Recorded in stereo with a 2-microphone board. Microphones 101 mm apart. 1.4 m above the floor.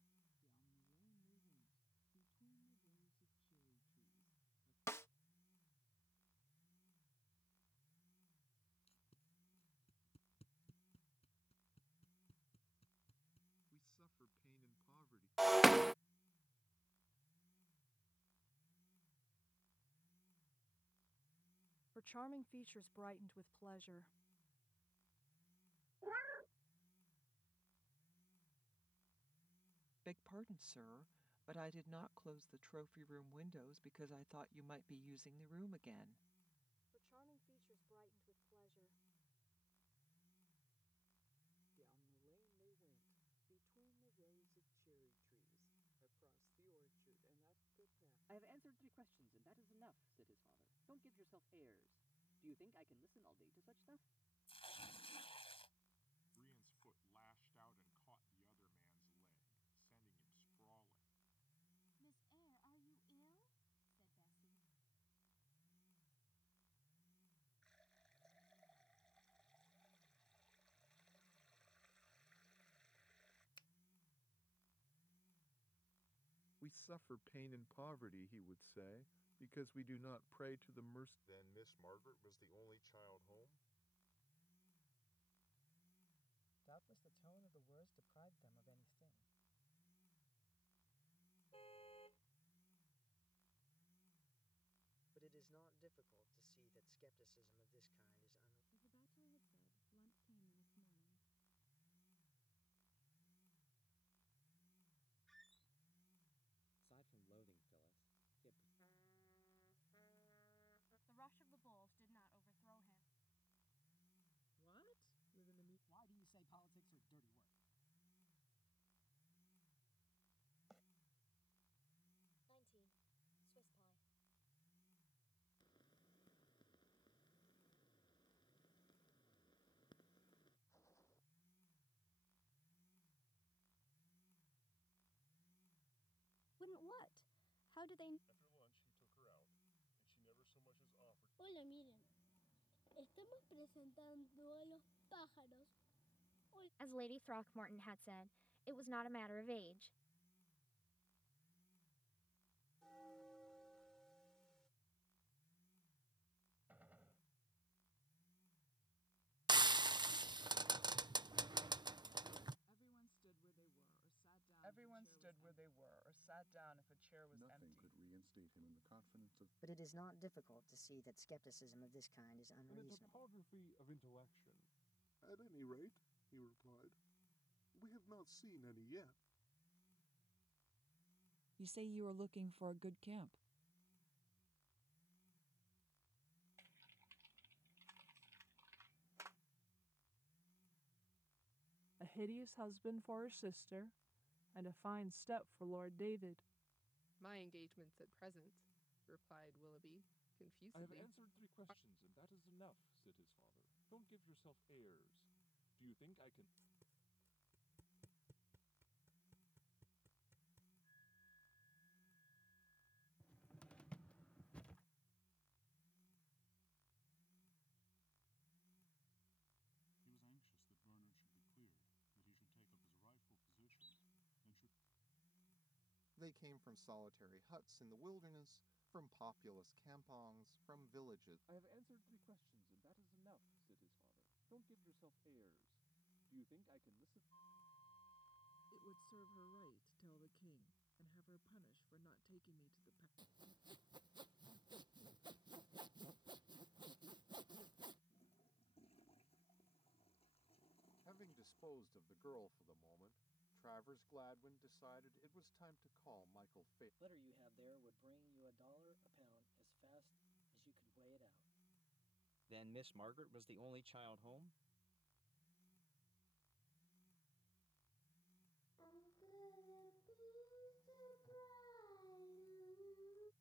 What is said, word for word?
down the lane they went, between the rows of cherry trees. We suffer pain and poverty. Her charming features brightened with pleasure. Beg pardon, sir, but I did not close the trophy room windows because I thought you might be using the room again. Her charming features brightened with pleasure. Down the lane they went, between the rows of cherry trees, across the orchard and up the path. I have answered three questions, and that is enough, said his father. Don't give yourself airs. Do you think I can listen all day to such stuff? Rian's foot lashed out and caught the other man's leg, sending him sprawling. Miss Eyre, are you ill? Said Bessie. We suffer pain and poverty, he would say, because we do not pray to the mercy. Then Miss Margaret was the only child home? Doubtless the tone of the words deprived them of any sting. But it is not difficult to see that skepticism of this kind is un... As the bachelor had said, lunch came the next morning. Aside from loathing Phyllis, he had... The rush of the bulls did not overthrow him. What? Within the meet? Why do you say politics are dirty work? Nineteen. Swiss pie. Wouldn't what? How do they... After lunch, he took her out, and she never so much as offered... Hola, miren. Estamos presentando a los pájaros. As Lady Throckmorton had said, it was not a matter of age. Everyone stood where they were or sat down. Everyone stood where they were or sat down if a chair was empty. Nothing could reinstate him in the confidence of... But it is not difficult to see that skepticism of this kind is unreasonable. A topography of intellection. At any rate, he replied, we have not seen any yet. You say you are looking for a good camp. A hideous husband for her sister, and a fine step for Lord David. My engagements at present, replied Willoughby, confusedly. I have answered three questions, and that is enough, said his father. Don't give yourself airs. Do you think I can... He was anxious that Bernard should be cleared, that he should take up his rightful position, and should... They came from solitary huts in the wilderness, from populous kampongs, from villages. I have answered three questions, and that is enough, said his father. Don't give yourself airs. Do you think I can listen? It would serve her right to tell the king, and have her punished for not taking me to the pa- Having disposed of the girl for the moment, Travers Gladwin decided it was time to call Michael Fate. The letter you have there would bring you a dollar a pound as fast as you could weigh it out. Then Miss Margaret was the only child home?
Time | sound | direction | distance
0.4 | a woman speaking | 65° left (ahead or behind) | ?
4.9 | a snare drum | 25° left (ahead or behind) | ?
8.9 | tape being pulled | 90° left | ?
13.7 | a man speaking | 5° left (ahead or behind) | ?
15.4 | breaking glass | centre (ahead or behind) | ?
21.9 | a woman speaking | 15° left (ahead or behind) | ?
26.0 | a cat meowing | 20° right (ahead or behind) | ?
30.1 | a woman speaking | 10° right (ahead or behind) | ?
36.9 | a woman speaking | 5° right (ahead or behind) | ?
41.8 | a woman speaking | 30° right (ahead or behind) | ?
48.3 | a man speaking | 20° right (ahead or behind) | ?
54.5 | tearing paper | 70° left (ahead or behind) | ?
56.4 | a man speaking | 15° left (ahead or behind) | ?
62.0 | a woman speaking | 45° left (ahead or behind) | ?
67.6 | a running tap | 5° left (ahead or behind) | ?
73.6 | a finger snap | 50° left (ahead or behind) | ?
76.6 | a man speaking | 20° left (ahead or behind) | ?
81.3 | a man speaking | 45° left (ahead or behind) | ?
86.7 | a man speaking | 55° left (ahead or behind) | ?
91.5 | a car horn | 70° left (ahead or behind) | ?
95.2 | a man speaking | 5° left (ahead or behind) | ?
98.7 | a woman speaking | 55° left (ahead or behind) | ?
105.3 | a squeak | 5° left (ahead or behind) | ?
106.8 | a man speaking | 85° left | ?
108.8 | a trumpet | 45° left (ahead or behind) | ?
111.1 | a woman speaking | 20° left (ahead or behind) | ?
114.6 | a woman speaking | 50° left (ahead or behind) | ?
115.9 | a man speaking | 50° left (ahead or behind) | ?
120.7 | a bird | centre (ahead or behind) | ?
122.5 | a woman speaking | 70° left (ahead or behind) | ?
125.6 | a pop | 50° left (ahead or behind) | ?
130.7 | a gunshot | 30° left (ahead or behind) | ?
136.6 | a woman speaking | 50° left (ahead or behind) | ?
138.3 | a man speaking | 60° left (ahead or behind) | ?
141.4 | a child speaking | 55° left (ahead or behind) | ?
146.8 | a woman speaking | 15° left (ahead or behind) | ?
152.8 | a bell | 5° left (ahead or behind) | ?
156.7 | a gunshot | 15° right (ahead or behind) | ?
159.5 | frying | 45° right (ahead or behind) | ?
162.7 | a woman speaking | 55° left (ahead or behind) | ?
164.6 | a woman speaking | 15° right (ahead or behind) | ?
167.3 | a man speaking | 60° right (ahead or behind) | ?
169.6 | a man speaking | 35° left (ahead or behind) | ?
172.7 | a man speaking | 80° left | ?
175.2 | a man speaking | 40° left (ahead or behind) | ?
181.6 | a woman speaking | 80° right | ?
186.6 | typing on a keyboard | 30° right (ahead or behind) | ?
192.0 | a woman speaking | 20° right (ahead or behind) | ?
197.2 | a woman speaking | 5° left (ahead or behind) | ?
200.7 | a man speaking | 65° left (ahead or behind) | ?
206.6 | tape being pulled | 25° right (ahead or behind) | ?
210.8 | a flute | 45° left (ahead or behind) | ?
213.2 | a cupboard door | 10° left (ahead or behind) | ?
220.1 | a man speaking | 90° left | ?
223.7 | a bird | 15° right (ahead or behind) | ?
226.2 | a man speaking | 40° right (ahead or behind) | ?
231.5 | a man speaking | 55° right (ahead or behind) | ?
237.3 | a flute | 75° left (ahead or behind) | ?
238.7 | a woman speaking | 50° left (ahead or behind) | ?
243.2 | sawing | 50° right (ahead or behind) | ?
248.1 | a toilet flushing | 85° left | ?
251.1 | a man speaking | 40° left (ahead or behind) | ?
257.0 | a man speaking | 85° right | ?
262.5 | a man speaking | 70° right (ahead or behind) | ?
268.8 | singing | 40° left (ahead or behind) | ?